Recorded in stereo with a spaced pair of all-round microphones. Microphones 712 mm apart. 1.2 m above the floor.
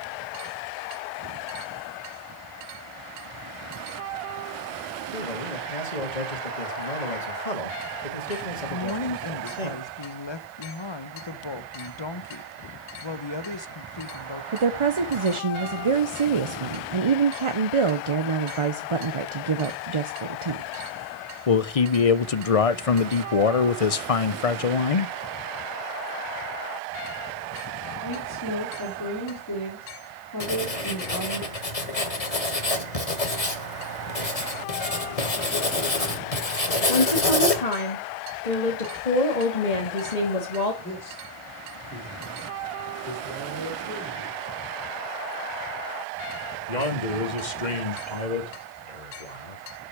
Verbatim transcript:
Casio judges that this monolegs are funnel. The constituents of the morning is being left behind with a bulking donkey, while the others complete. But their present position was a very serious one, and even Captain Bill dared not advise Button-Bright to give up just the attempt. Will he be able to draw it from the deep water with his fine, fragile line? White smoke of green twigs hovers in the orbit. Once upon a time, there lived a poor old man whose name was Walt Goose. Yonder is a strange pilot, Eric laughed.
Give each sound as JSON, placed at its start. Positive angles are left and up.
{"t": 5.1, "sound": "a man speaking", "side_deg": 65, "distance_m": 2.5}
{"t": 8.7, "sound": "a woman speaking", "side_deg": 40, "distance_m": 0.9}
{"t": 14.5, "sound": "a woman speaking", "side_deg": -45, "distance_m": 0.8}
{"t": 21.5, "sound": "a man speaking", "side_deg": 55, "distance_m": 0.7}
{"t": 28.0, "sound": "a woman speaking", "side_deg": 30, "distance_m": 3.0}
{"t": 30.4, "sound": "writing", "side_deg": 55, "distance_m": 1.5}
{"t": 36.9, "sound": "a woman speaking", "side_deg": 60, "distance_m": 1.9}
{"t": 40.8, "sound": "a man speaking", "side_deg": 20, "distance_m": 5.0}
{"t": 46.7, "sound": "a man speaking", "side_deg": 85, "distance_m": 2.0}